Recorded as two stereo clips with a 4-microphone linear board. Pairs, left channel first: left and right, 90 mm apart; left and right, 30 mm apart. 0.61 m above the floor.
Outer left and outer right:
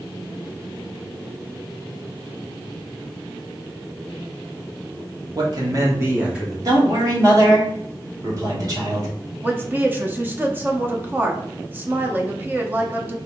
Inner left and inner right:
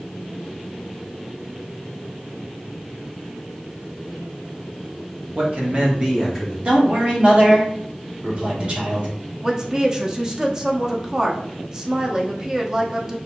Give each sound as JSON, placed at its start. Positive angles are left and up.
{"t": 5.3, "sound": "a man speaking", "side_deg": -50, "distance_m": 1.2}
{"t": 6.7, "sound": "a man speaking", "side_deg": -40, "distance_m": 1.4}
{"t": 9.4, "sound": "a woman speaking", "side_deg": -20, "distance_m": 0.7}